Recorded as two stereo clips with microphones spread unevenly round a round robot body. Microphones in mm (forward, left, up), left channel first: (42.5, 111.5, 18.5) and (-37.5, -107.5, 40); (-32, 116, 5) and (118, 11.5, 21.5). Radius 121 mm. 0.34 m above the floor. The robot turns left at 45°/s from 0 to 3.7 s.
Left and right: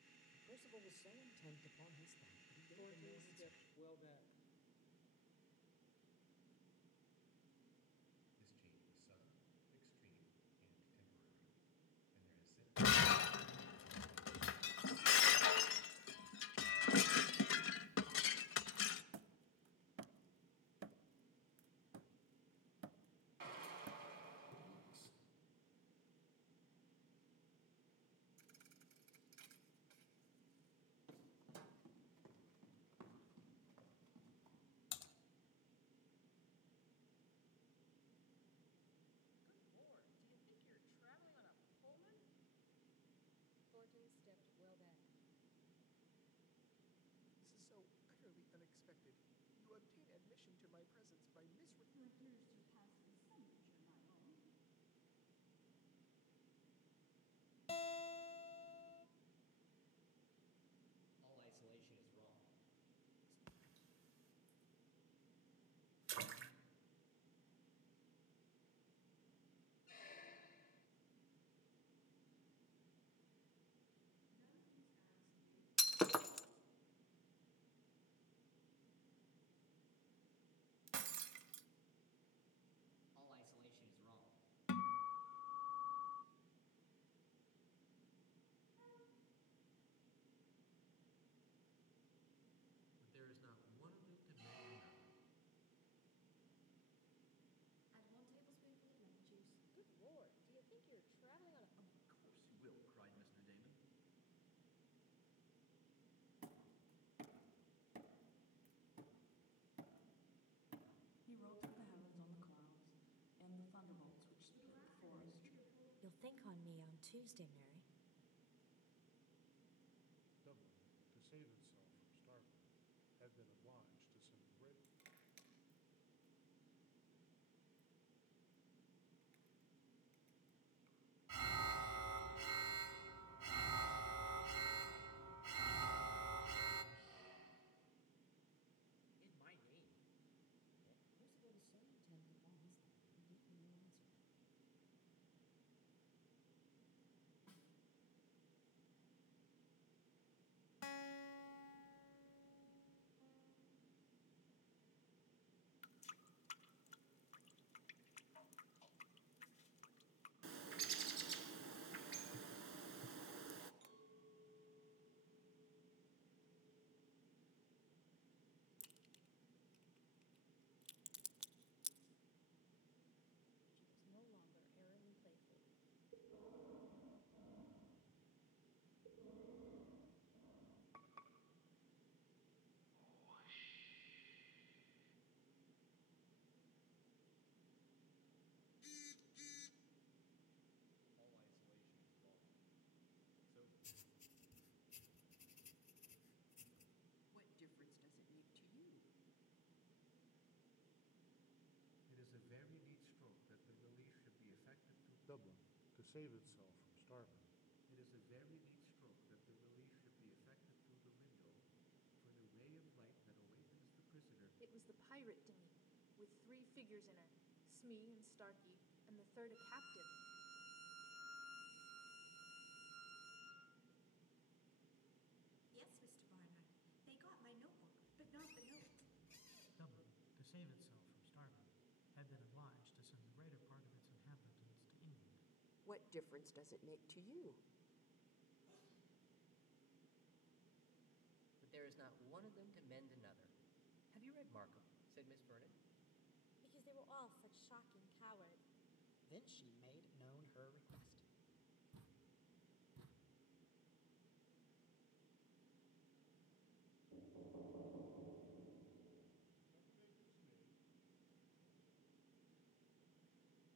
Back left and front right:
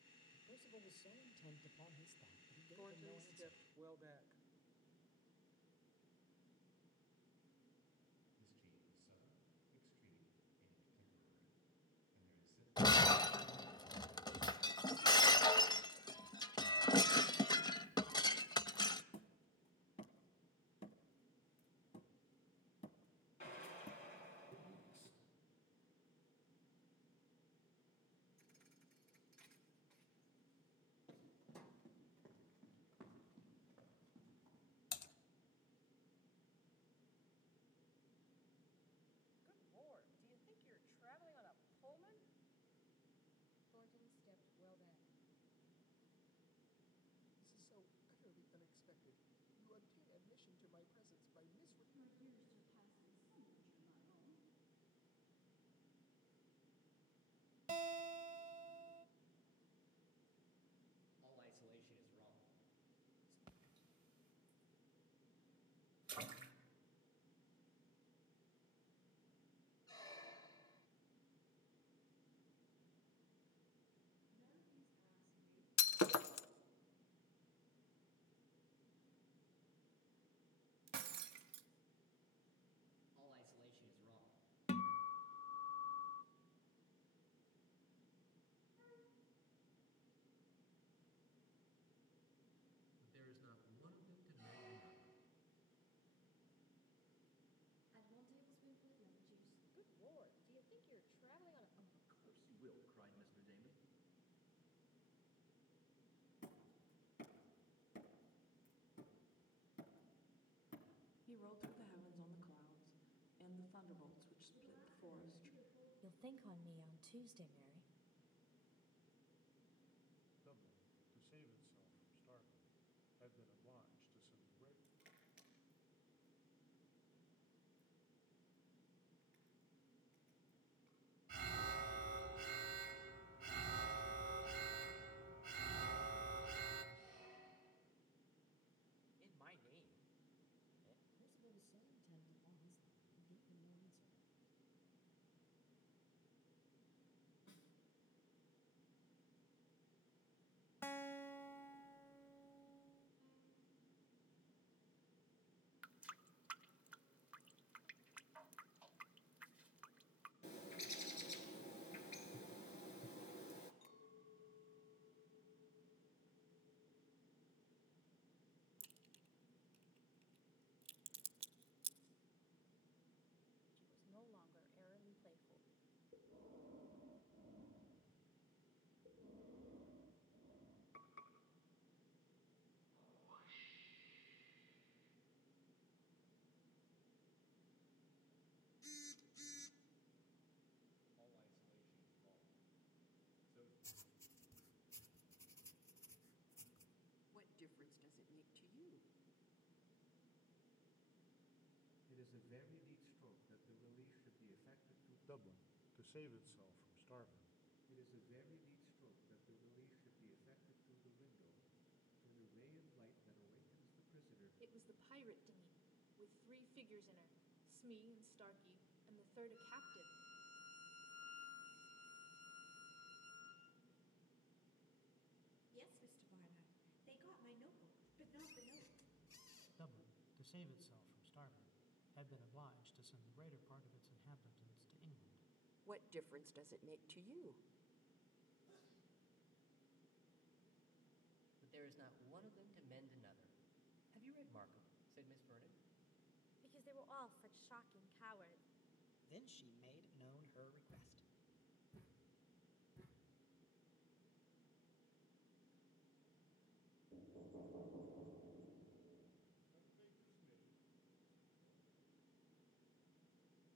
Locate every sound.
0.3 s a man speaking: 175° right, 1.3 m; by 3.6 s 40° left, 1.3 m
2.8 s a woman speaking: 80° left, 1.1 m; by 4.4 s 40° left, 1.1 m
8.4 s a man speaking: 85° right, 7 m
12.8 s breaking glass: 85° left, 0.9 m
19.1 s hammering: 150° right, 0.7 m
23.4 s a drill: 155° right, 3.5 m
28.4 s a thud: 130° right, 1.2 m
31.1 s running footsteps: 145° right, 7.5 m; by 34.6 s 110° right, 10 m
34.9 s typing on a keyboard: 110° left, 0.9 m
39.5 s a woman speaking: 70° left, 1.7 m
43.7 s a woman speaking: 170° right, 1.0 m
47.4 s a man speaking: 150° left, 1.1 m
51.9 s a woman speaking: 95° right, 3 m
57.7 s a guitar: 10° left, 1.0 m
61.2 s a man speaking: 170° right, 5.5 m
63.5 s a splash: 100° right, 1.2 m
69.9 s a squeak: 90° left, 1.1 m
74.3 s a woman speaking: 80° right, 8.5 m
75.8 s breaking glass: 160° left, 0.7 m
80.9 s breaking glass: 75° right, 1.3 m
83.2 s a man speaking: 100° right, 4.5 m
84.7 s a guitar: 85° left, 0.5 m
88.8 s a flute: 110° right, 7.5 m
93.0 s a man speaking: 80° right, 4 m
94.4 s a squeak: 130° right, 4.5 m
97.9 s a woman speaking: 120° right, 5.5 m
99.7 s a woman speaking: 120° left, 1.0 m
101.8 s a man speaking: 130° right, 2.5 m
106.4 s hammering: 165° right, 2.5 m
111.3 s a woman speaking: 120° left, 3 m
114.5 s a woman speaking: 70° right, 4 m
116.0 s a woman speaking: 100° right, 1.2 m
120.4 s a man speaking: 140° right, 1.9 m
124.8 s crushing: 120° right, 5.5 m
131.3 s an alarm: 90° right, 3 m
136.9 s a squeak: 80° right, 9.5 m
139.2 s a man speaking: 70° left, 1.3 m
141.1 s a man speaking: straight behind, 5.5 m
147.5 s a snare drum: 155° left, 4 m
150.8 s a guitar: 70° left, 0.5 m
153.2 s a piano: 100° right, 6 m
155.8 s a running tap: 50° left, 0.6 m
160.4 s a bird: 150° right, 1.4 m
163.8 s a clink: 155° right, 1.2 m
168.8 s a crack: 15° right, 1.0 m
173.8 s a woman speaking: 75° left, 1.1 m
176.1 s breathing: 95° right, 2.5 m
180.9 s frying: 175° left, 2 m
182.9 s a whoosh: 70° right, 3.5 m
188.8 s a phone buzzing: 80° left, 1.4 m
191.2 s a man speaking: 125° right, 2 m
193.8 s writing: 85° left, 1.7 m
197.3 s a woman speaking: 115° left, 2.5 m
202.1 s a man speaking: 140° right, 2.5 m
205.3 s a man speaking: 105° left, 0.9 m
207.9 s a man speaking: 135° right, 4 m
214.6 s a woman speaking: 35° right, 1.2 m
219.5 s a violin: 130° right, 4.5 m
225.7 s a woman speaking: 155° right, 4 m
228.0 s a squeak: 155° left, 5 m
229.8 s a man speaking: 90° left, 2.5 m
235.9 s a woman speaking: 35° left, 0.8 m
238.7 s a sneeze: 140° right, 10 m
241.6 s a man speaking: 75° right, 1.5 m
246.6 s a woman speaking: 80° left, 0.9 m
249.3 s a man speaking: 125° left, 1.2 m
250.9 s a thud: 135° right, 1.7 m
257.1 s knocking: 125° right, 9.5 m
259.7 s a man speaking: 170° right, 6.5 m